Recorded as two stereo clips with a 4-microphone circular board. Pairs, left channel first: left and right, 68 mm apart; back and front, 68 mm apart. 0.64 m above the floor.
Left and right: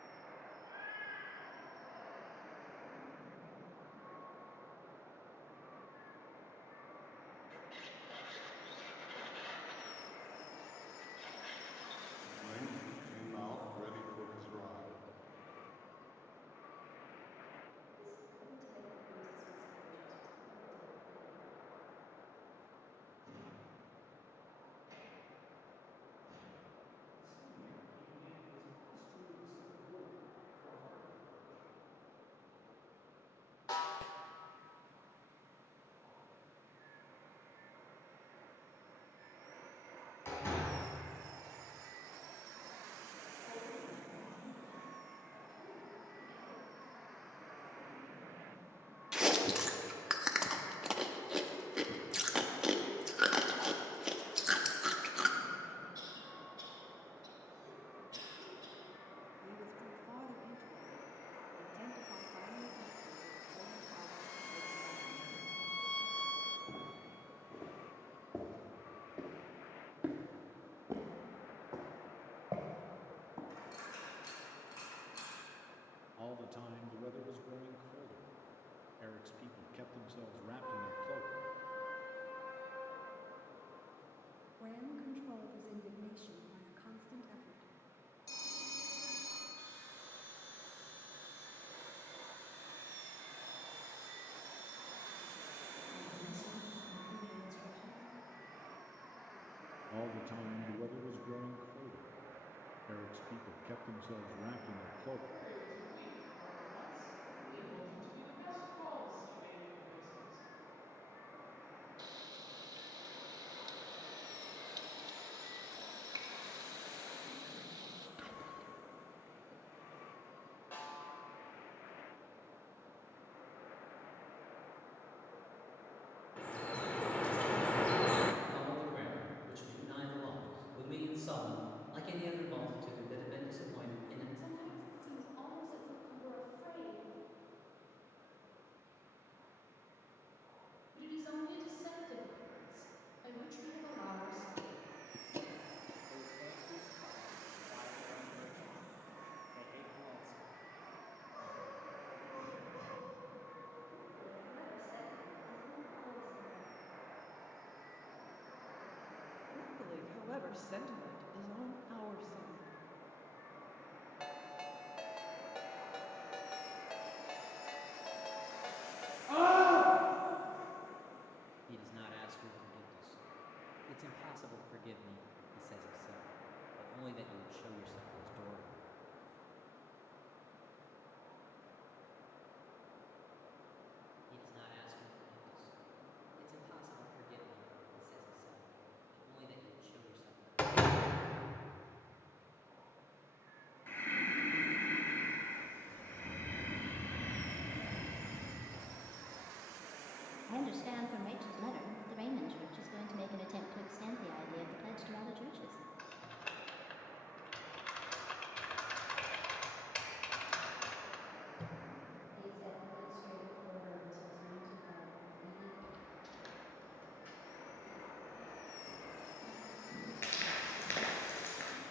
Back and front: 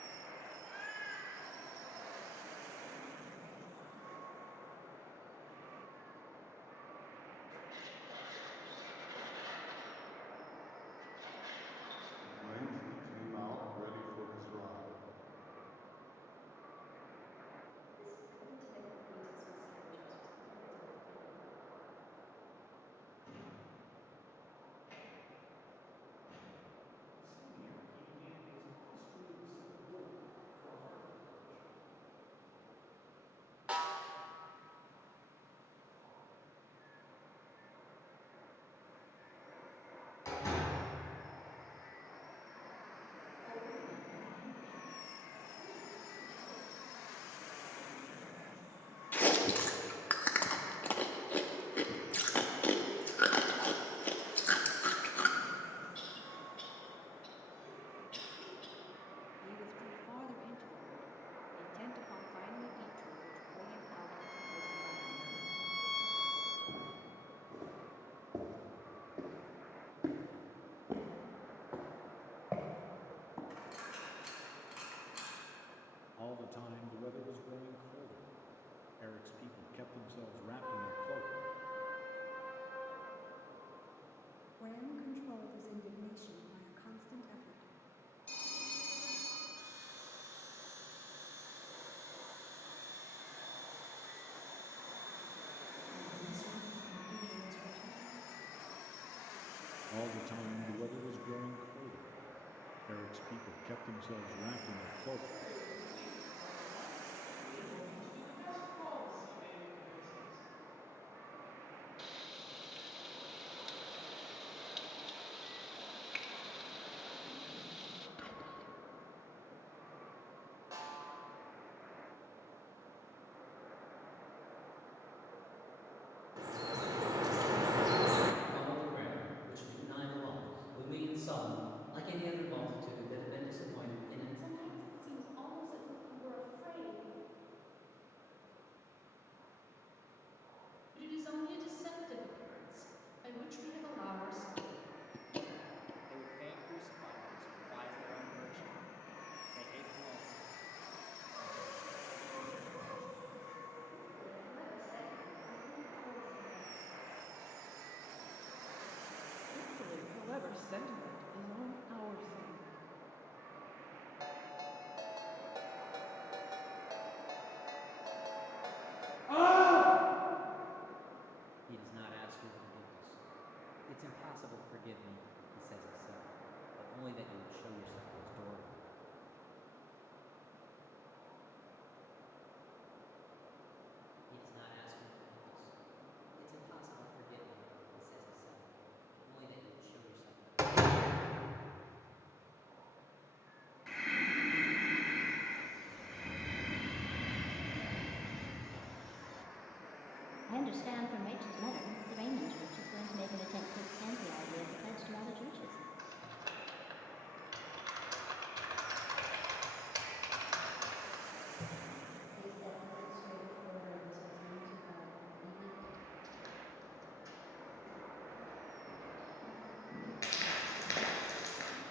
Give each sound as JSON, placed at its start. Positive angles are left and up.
{"t": 0.6, "sound": "a cat meowing", "azimuth_deg": -100, "distance_m": 1.5}
{"t": 7.5, "sound": "a squeak", "azimuth_deg": 5, "distance_m": 1.6}
{"t": 12.2, "sound": "a man speaking", "azimuth_deg": 5, "distance_m": 1.4}
{"t": 17.9, "sound": "a woman speaking", "azimuth_deg": -120, "distance_m": 3.5}
{"t": 23.2, "sound": "a drawer", "azimuth_deg": -125, "distance_m": 2.5}
{"t": 27.1, "sound": "a man speaking", "azimuth_deg": 110, "distance_m": 4.5}
{"t": 33.7, "sound": "a snare drum", "azimuth_deg": 70, "distance_m": 1.1}
{"t": 40.2, "sound": "a door slam", "azimuth_deg": 140, "distance_m": 3.5}
{"t": 43.4, "sound": "a woman speaking", "azimuth_deg": 100, "distance_m": 4.5}
{"t": 49.1, "sound": "chewing", "azimuth_deg": -160, "distance_m": 0.7}
{"t": 56.0, "sound": "a cough", "azimuth_deg": -110, "distance_m": 3.0}
{"t": 59.4, "sound": "a woman speaking", "azimuth_deg": -110, "distance_m": 0.8}
{"t": 64.2, "sound": "a violin", "azimuth_deg": 80, "distance_m": 0.7}
{"t": 66.7, "sound": "footsteps", "azimuth_deg": 25, "distance_m": 3.0}
{"t": 73.5, "sound": "a dropped coin", "azimuth_deg": 80, "distance_m": 2.5}
{"t": 76.2, "sound": "a man speaking", "azimuth_deg": -155, "distance_m": 0.7}
{"t": 80.6, "sound": "a trumpet", "azimuth_deg": 65, "distance_m": 2.5}
{"t": 84.6, "sound": "a woman speaking", "azimuth_deg": -150, "distance_m": 1.0}
{"t": 88.3, "sound": "a phone ringing", "azimuth_deg": 110, "distance_m": 1.7}
{"t": 89.6, "sound": "a bell", "azimuth_deg": 35, "distance_m": 1.5}
{"t": 95.9, "sound": "a woman speaking", "azimuth_deg": 90, "distance_m": 3.0}
{"t": 99.9, "sound": "a man speaking", "azimuth_deg": -90, "distance_m": 0.6}
{"t": 105.3, "sound": "a woman speaking", "azimuth_deg": 105, "distance_m": 4.5}
{"t": 112.0, "sound": "frying", "azimuth_deg": -85, "distance_m": 0.5}
{"t": 118.2, "sound": "whispering", "azimuth_deg": -140, "distance_m": 0.6}
{"t": 120.7, "sound": "a snare drum", "azimuth_deg": 30, "distance_m": 1.3}
{"t": 126.4, "sound": "dripping", "azimuth_deg": 20, "distance_m": 0.6}
{"t": 128.4, "sound": "a man speaking", "azimuth_deg": 175, "distance_m": 2.5}
{"t": 134.4, "sound": "a woman speaking", "azimuth_deg": 60, "distance_m": 3.0}
{"t": 140.9, "sound": "a woman speaking", "azimuth_deg": 90, "distance_m": 3.0}
{"t": 144.6, "sound": "ticking", "azimuth_deg": -120, "distance_m": 0.7}
{"t": 146.1, "sound": "a man speaking", "azimuth_deg": -95, "distance_m": 1.2}
{"t": 151.1, "sound": "crying", "azimuth_deg": 55, "distance_m": 1.2}
{"t": 153.9, "sound": "a woman speaking", "azimuth_deg": 130, "distance_m": 1.8}
{"t": 159.5, "sound": "a woman speaking", "azimuth_deg": 0, "distance_m": 0.7}
{"t": 164.2, "sound": "a ringtone", "azimuth_deg": -10, "distance_m": 0.6}
{"t": 169.3, "sound": "a scream", "azimuth_deg": -150, "distance_m": 1.4}
{"t": 171.7, "sound": "a man speaking", "azimuth_deg": -10, "distance_m": 0.6}
{"t": 177.8, "sound": "an explosion", "azimuth_deg": -170, "distance_m": 4.0}
{"t": 184.3, "sound": "a man speaking", "azimuth_deg": -160, "distance_m": 1.9}
{"t": 190.6, "sound": "a door slam", "azimuth_deg": 25, "distance_m": 0.9}
{"t": 193.9, "sound": "breathing", "azimuth_deg": 95, "distance_m": 0.7}
{"t": 200.5, "sound": "a woman speaking", "azimuth_deg": -140, "distance_m": 0.7}
{"t": 206.0, "sound": "typing on a keyboard", "azimuth_deg": 15, "distance_m": 0.8}
{"t": 212.3, "sound": "a woman speaking", "azimuth_deg": 125, "distance_m": 4.0}
{"t": 215.8, "sound": "footsteps", "azimuth_deg": -30, "distance_m": 1.1}
{"t": 220.2, "sound": "frying", "azimuth_deg": 145, "distance_m": 2.0}